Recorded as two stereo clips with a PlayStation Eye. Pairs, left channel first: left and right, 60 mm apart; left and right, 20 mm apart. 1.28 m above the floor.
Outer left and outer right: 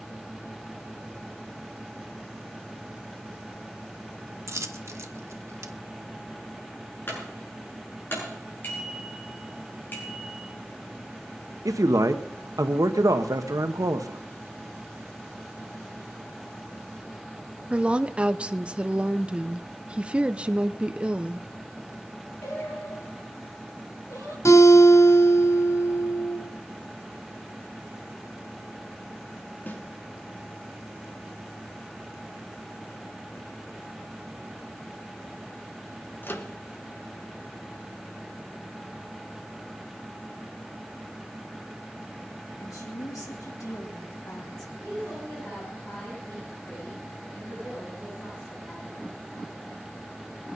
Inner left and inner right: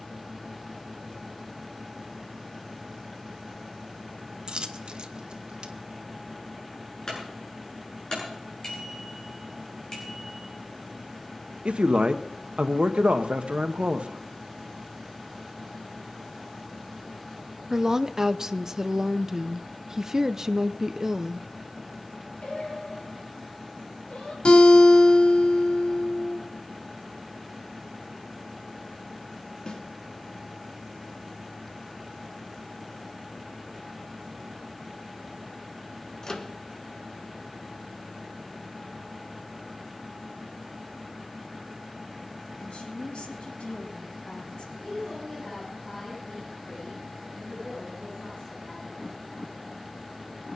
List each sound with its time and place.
4.5 s a dropped coin: 55° right (ahead or behind), 1.2 m
7.1 s a clunk: 40° left (ahead or behind), 7 m
8.6 s a bicycle bell: 35° left (ahead or behind), 5.5 m
11.7 s a man speaking: 80° right, 1.1 m
17.7 s a woman speaking: 20° right (ahead or behind), 0.7 m
22.4 s singing: 75° left (ahead or behind), 4.5 m
24.4 s a guitar: 60° left (ahead or behind), 3.5 m
29.7 s a snare drum: 35° left (ahead or behind), 1.5 m
36.2 s a microwave: 35° left (ahead or behind), 1.1 m
42.6 s a woman speaking: 80° left, 3 m
44.8 s a woman speaking: 25° left (ahead or behind), 9.5 m